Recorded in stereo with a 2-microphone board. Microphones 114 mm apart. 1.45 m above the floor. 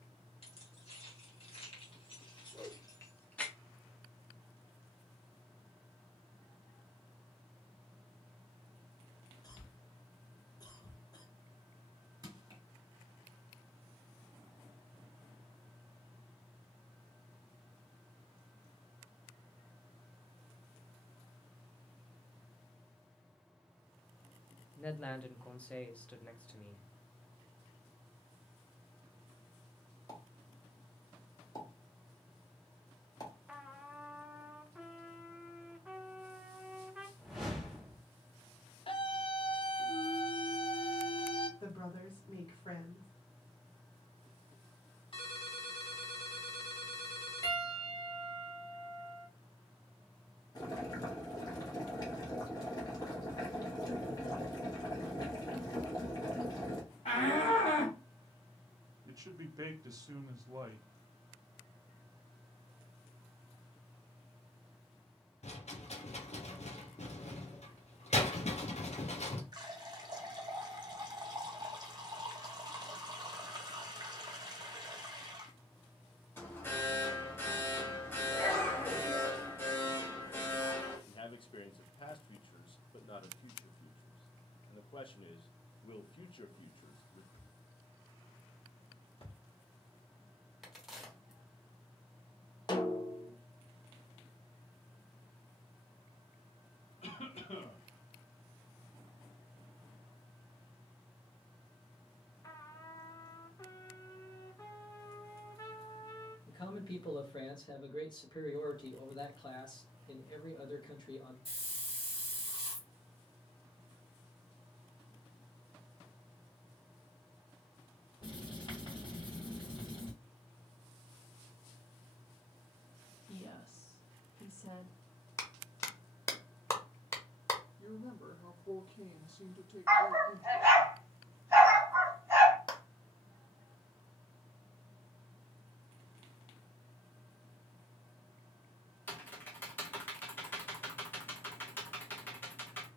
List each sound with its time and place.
0.4 s keys jangling: 60° left (ahead or behind), 1.8 m; by 3.5 s 10° left (ahead or behind), 0.7 m
2.5 s a whoosh: 50° left (ahead or behind), 1.0 m
9.4 s a cough: 35° left (ahead or behind), 0.9 m
12.2 s crushing: 35° right (ahead or behind), 1.3 m
24.8 s a man speaking: 10° left (ahead or behind), 0.6 m
30.1 s a pop: 35° left (ahead or behind), 1.4 m
33.5 s a trumpet: 10° right (ahead or behind), 0.6 m
37.2 s a whoosh: 5° right (ahead or behind), 1.1 m
38.9 s a scream: 55° left (ahead or behind), 0.5 m
41.6 s a woman speaking: 55° left (ahead or behind), 2.0 m
45.1 s a ringtone: 50° left (ahead or behind), 1.5 m
47.4 s a piano: 40° left (ahead or behind), 1.1 m
50.5 s boiling: 35° left (ahead or behind), 1.2 m
57.0 s a shout: 65° left (ahead or behind), 0.9 m
59.0 s a man speaking: 35° right (ahead or behind), 0.7 m
65.4 s a rattle: 80° left, 0.8 m
69.5 s a running tap: 40° right (ahead or behind), 0.8 m
76.4 s an alarm: 20° left (ahead or behind), 1.1 m
81.1 s a man speaking: 50° left (ahead or behind), 0.6 m
87.3 s a thud: 55° left (ahead or behind), 1.4 m
90.6 s a crack: 5° right (ahead or behind), 1.2 m
92.7 s a snare drum: 40° left (ahead or behind), 0.8 m
97.0 s a cough: 70° left (ahead or behind), 1.4 m
102.4 s a trumpet: 30° left (ahead or behind), 0.6 m
106.5 s a man speaking: 40° left (ahead or behind), 1.1 m
111.5 s a hiss: 55° left (ahead or behind), 2.0 m
118.2 s writing: 45° left (ahead or behind), 2 m
123.3 s a woman speaking: 60° left (ahead or behind), 1.3 m
125.4 s a clap: 25° left (ahead or behind), 0.7 m
127.8 s a woman speaking: 65° left (ahead or behind), 1.3 m
129.9 s a dog barking: 25° right (ahead or behind), 1.2 m
132.7 s a clap: 45° left (ahead or behind), 0.6 m
139.1 s typing on a keyboard: 15° left (ahead or behind), 0.9 m